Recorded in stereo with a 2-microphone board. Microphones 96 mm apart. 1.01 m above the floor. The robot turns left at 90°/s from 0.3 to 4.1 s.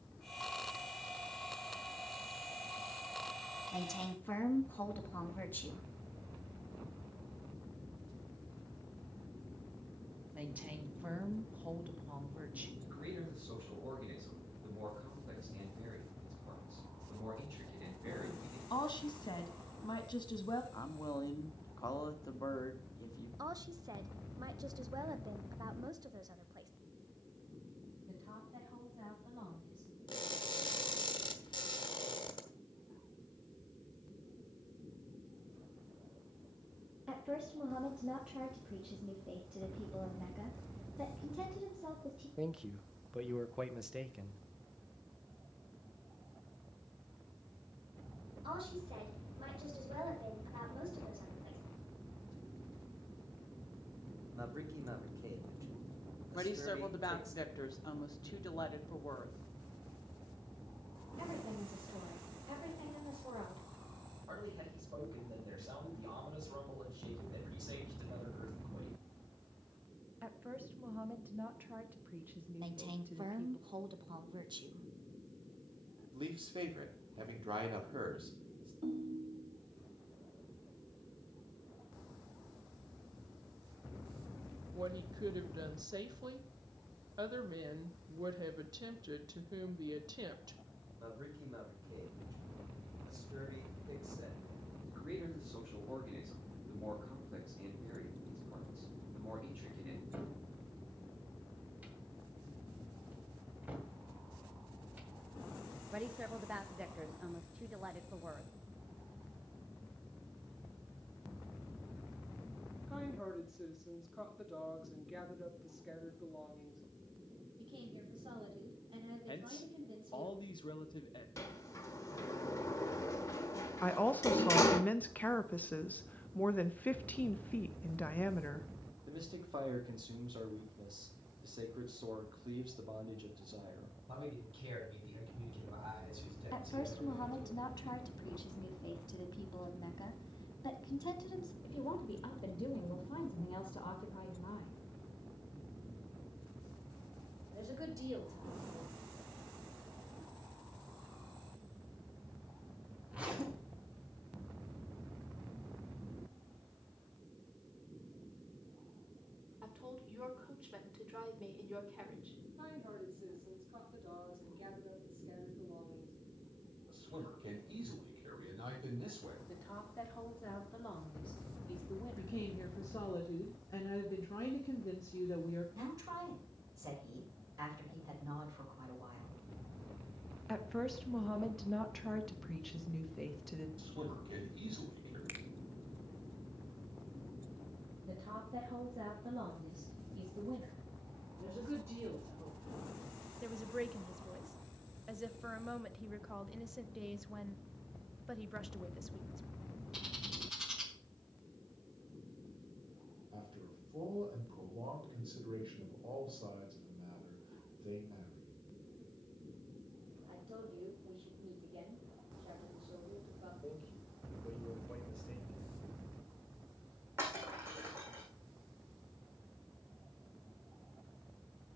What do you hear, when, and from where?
3.7 s a woman speaking: 165° right, 1.6 m; by 5.9 s 160° left, 1.6 m
10.3 s a woman speaking: 15° right (ahead or behind), 1.5 m
12.8 s a man speaking: 40° right (ahead or behind), 4 m
18.7 s a woman speaking: 50° left (ahead or behind), 1.6 m
20.7 s a man speaking: 40° left (ahead or behind), 1.2 m
23.4 s a woman speaking: 45° right (ahead or behind), 0.7 m
28.1 s a woman speaking: 60° right (ahead or behind), 6.5 m
30.1 s crushing: 55° left (ahead or behind), 1.2 m
37.1 s a woman speaking: 10° right (ahead or behind), 2 m
42.4 s a man speaking: 5° right (ahead or behind), 0.9 m
48.4 s a woman speaking: 70° right (ahead or behind), 5.5 m
54.3 s a man speaking: 40° right (ahead or behind), 2 m
56.3 s a woman speaking: 45° left (ahead or behind), 1.2 m
61.2 s a woman speaking: 80° right, 6 m
64.3 s a man speaking: 50° right (ahead or behind), 6.5 m
70.2 s a woman speaking: 20° right (ahead or behind), 1.0 m
72.6 s a woman speaking: 60° right (ahead or behind), 1.0 m
76.1 s a man speaking: 70° right (ahead or behind), 2 m
78.8 s a ringtone: 80° right, 1.2 m
84.7 s a woman speaking: 50° right (ahead or behind), 1.0 m
91.0 s a man speaking: 45° right (ahead or behind), 4.5 m
94.9 s a man speaking: 20° right (ahead or behind), 2.5 m
100.1 s a cupboard door: 20° right (ahead or behind), 1.9 m
105.9 s a woman speaking: 10° right (ahead or behind), 0.5 m
112.9 s a woman speaking: centre (ahead or behind), 1.8 m
117.6 s a woman speaking: 65° right (ahead or behind), 3.5 m
119.3 s a man speaking: 60° left (ahead or behind), 0.9 m
121.4 s a sliding door: 35° left (ahead or behind), 0.9 m
123.8 s a woman speaking: 20° left (ahead or behind), 0.8 m
129.1 s a man speaking: 55° right (ahead or behind), 2 m
134.1 s a man speaking: 75° right (ahead or behind), 6.5 m
136.5 s a woman speaking: 45° left (ahead or behind), 1.9 m
141.6 s a woman speaking: 55° left (ahead or behind), 1.3 m
147.5 s a woman speaking: 40° right (ahead or behind), 3.5 m
153.1 s a zipper: 10° right (ahead or behind), 1.9 m
159.6 s a woman speaking: 15° right (ahead or behind), 3 m
162.6 s a woman speaking: 75° right (ahead or behind), 5.5 m
166.9 s a man speaking: 70° right (ahead or behind), 5.5 m
169.5 s a woman speaking: 15° left (ahead or behind), 2.5 m
172.2 s a woman speaking: 35° left (ahead or behind), 1.5 m
175.7 s a woman speaking: 40° right (ahead or behind), 5 m
180.5 s a woman speaking: centre (ahead or behind), 1.4 m
183.8 s a man speaking: 70° right (ahead or behind), 4.5 m
185.3 s a finger snap: 25° right (ahead or behind), 0.9 m
188.1 s a woman speaking: 55° right (ahead or behind), 2.0 m
191.4 s a woman speaking: 30° right (ahead or behind), 3 m
193.4 s a woman speaking: 5° right (ahead or behind), 0.6 m
199.9 s a bird: 5° right (ahead or behind), 2 m
203.3 s a man speaking: 70° right (ahead or behind), 4 m
210.3 s a woman speaking: 85° right, 2 m
213.6 s a man speaking: 15° left (ahead or behind), 1.9 m
217.2 s breaking glass: 30° right (ahead or behind), 5 m